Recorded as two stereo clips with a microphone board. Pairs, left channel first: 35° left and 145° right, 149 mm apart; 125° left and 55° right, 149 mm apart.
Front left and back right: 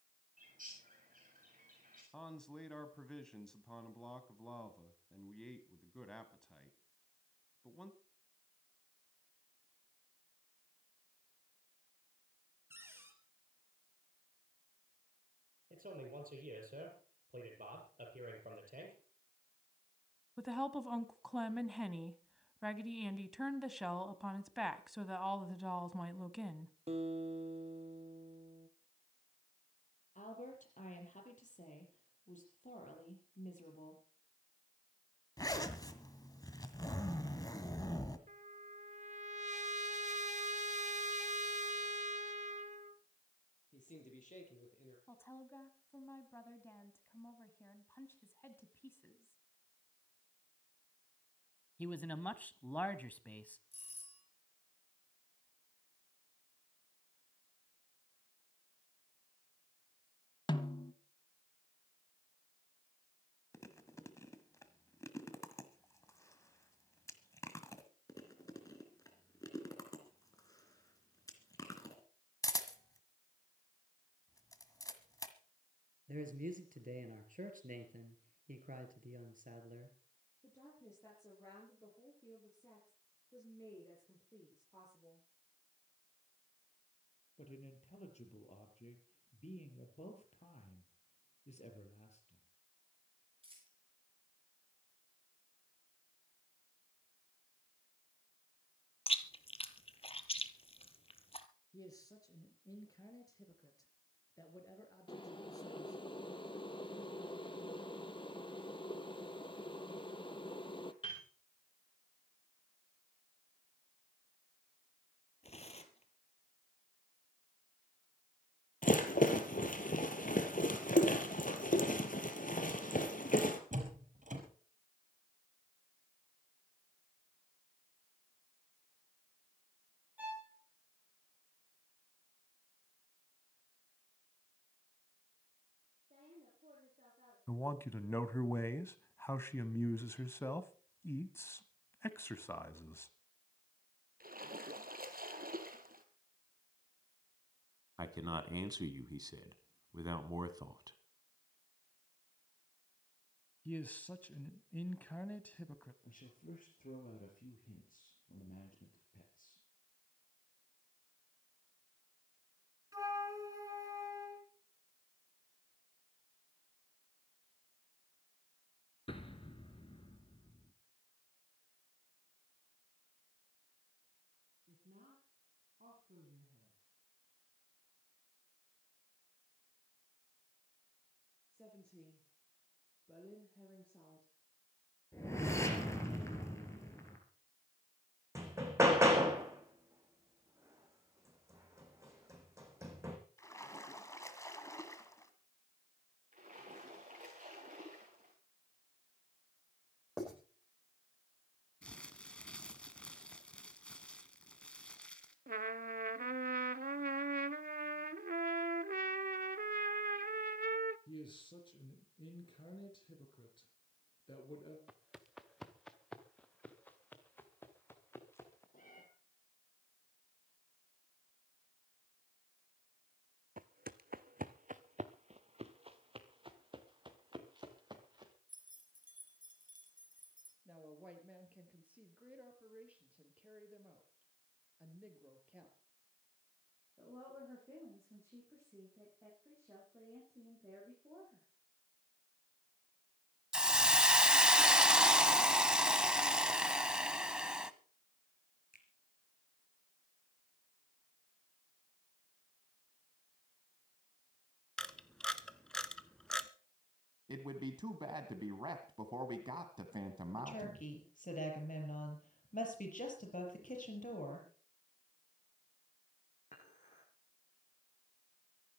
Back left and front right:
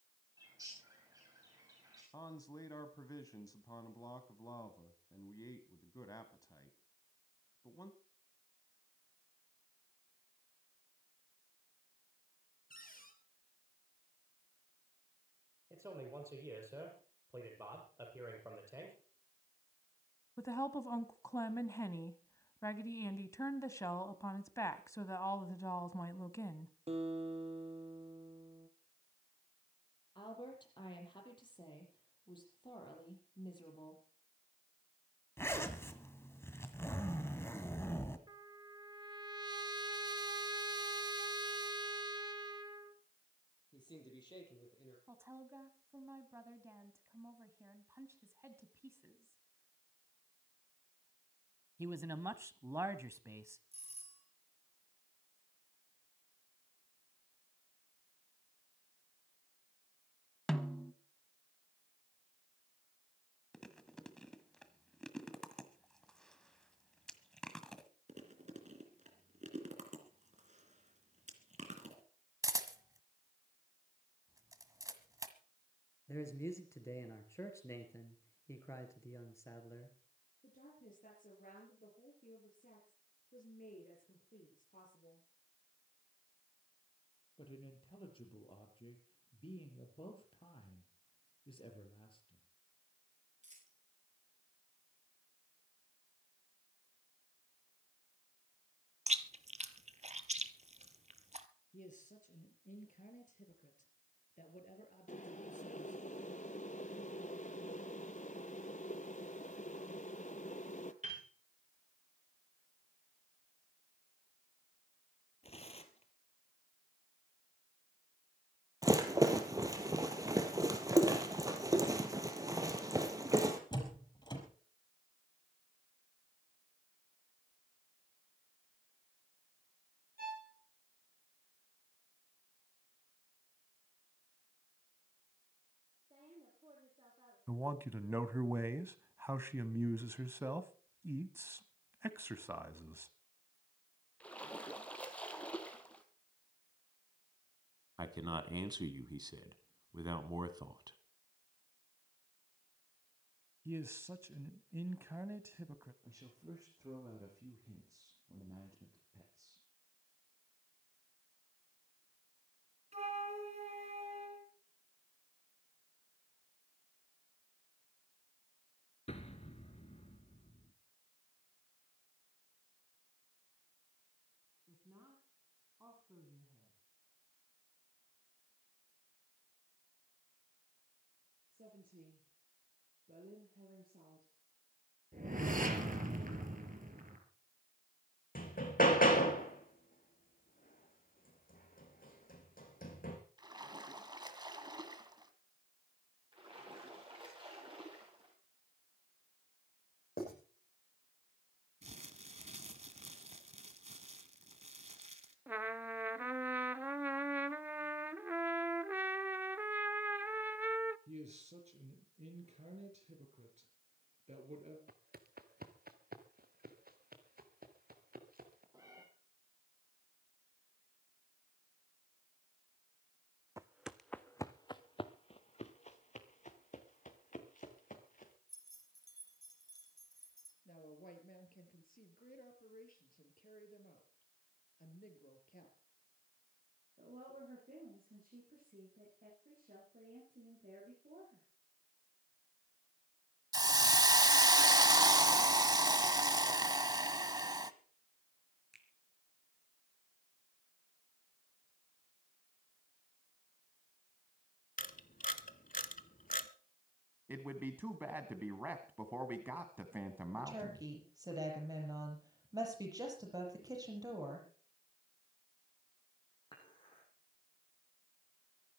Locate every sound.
0.4 s a bird: 120° right, 7.5 m
2.1 s a man speaking: 115° left, 1.3 m
12.7 s a cupboard door: 140° left, 2 m
15.7 s a man speaking: 125° right, 6.5 m
20.4 s a woman speaking: 130° left, 1.2 m
26.9 s a guitar: 100° right, 2.0 m
30.1 s a woman speaking: 65° left, 5.5 m
35.4 s a zipper: 70° left, 1.7 m
38.3 s a trumpet: 115° right, 1.4 m
43.7 s a man speaking: 65° left, 4.5 m
45.1 s a woman speaking: 15° right, 1.7 m
51.8 s a man speaking: 25° right, 1.0 m
53.7 s a doorbell: 15° right, 6 m
60.5 s a snare drum: 40° left, 1.0 m
63.5 s chewing: 45° left, 1.6 m
68.1 s chewing: 30° right, 3 m
72.4 s a camera shutter: 10° right, 1.7 m
76.1 s a man speaking: 165° right, 4 m
80.4 s a woman speaking: 105° left, 5.5 m
87.4 s a man speaking: 70° left, 4.5 m
93.4 s a dropped coin: 95° right, 7.5 m
99.1 s chewing: 15° right, 1.1 m
101.7 s a man speaking: 100° left, 3 m
105.1 s boiling: 90° left, 1.0 m
111.0 s a piano: 20° right, 6 m
115.4 s tearing paper: 80° left, 1.6 m
118.8 s a rattle: 10° left, 2.5 m
123.7 s a door slam: 175° right, 4.5 m
130.2 s a violin: 65° right, 9 m
136.1 s a woman speaking: 110° right, 9 m
137.5 s a man speaking: 10° right, 1.0 m
144.2 s a splash: 155° right, 1.9 m
148.0 s a man speaking: 100° right, 1.3 m
153.7 s a man speaking: 20° right, 1.1 m
156.0 s a man speaking: 15° left, 4.5 m
162.9 s a flute: 85° right, 2.5 m
169.1 s an explosion: 85° left, 1.7 m
174.7 s a woman speaking: 130° right, 7 m
181.5 s a woman speaking: 50° right, 4 m
185.1 s a whoosh: 35° right, 4 m
188.3 s hammering: 145° left, 3 m
193.4 s a splash: 20° right, 1.8 m
196.3 s a splash: 110° right, 6 m
200.2 s writing: 125° left, 9 m
201.8 s crumpling: 45° right, 1.6 m
205.5 s a trumpet: 135° right, 0.5 m
211.1 s a man speaking: 20° right, 4 m
214.9 s footsteps: 65° right, 1.3 m; by 218.6 s 40° right, 3 m
218.7 s a cat meowing: 10° left, 5 m
223.6 s footsteps: 125° right, 0.8 m; by 228.3 s 155° left, 4 m
228.5 s keys jangling: 170° right, 3.5 m
230.7 s a woman speaking: 135° left, 4 m
237.0 s a woman speaking: 70° right, 9.5 m
243.5 s a hiss: 70° right, 1.0 m
248.7 s a finger snap: 35° left, 3.5 m
254.8 s a camera shutter: 120° left, 1.0 m
257.3 s a man speaking: 125° right, 1.4 m
260.4 s a woman speaking: 10° left, 6.5 m
266.5 s dishes clattering: 70° left, 8 m